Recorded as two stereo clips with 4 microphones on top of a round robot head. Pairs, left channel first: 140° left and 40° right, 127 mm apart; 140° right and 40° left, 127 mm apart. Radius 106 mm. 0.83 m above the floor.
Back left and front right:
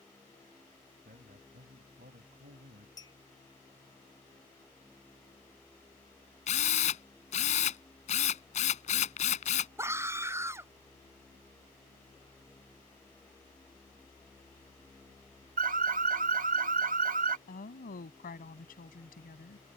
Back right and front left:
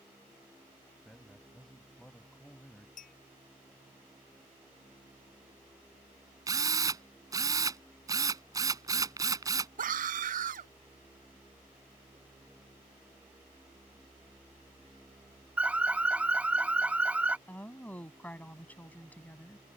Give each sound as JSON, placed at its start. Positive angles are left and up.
{"t": 1.1, "sound": "a man speaking", "azimuth_deg": -55}
{"t": 3.0, "sound": "a clink", "azimuth_deg": -160}
{"t": 6.5, "sound": "a drill", "azimuth_deg": 105}
{"t": 9.8, "sound": "a scream", "azimuth_deg": 30}
{"t": 15.6, "sound": "an alarm", "azimuth_deg": -40}
{"t": 17.5, "sound": "a woman speaking", "azimuth_deg": 140}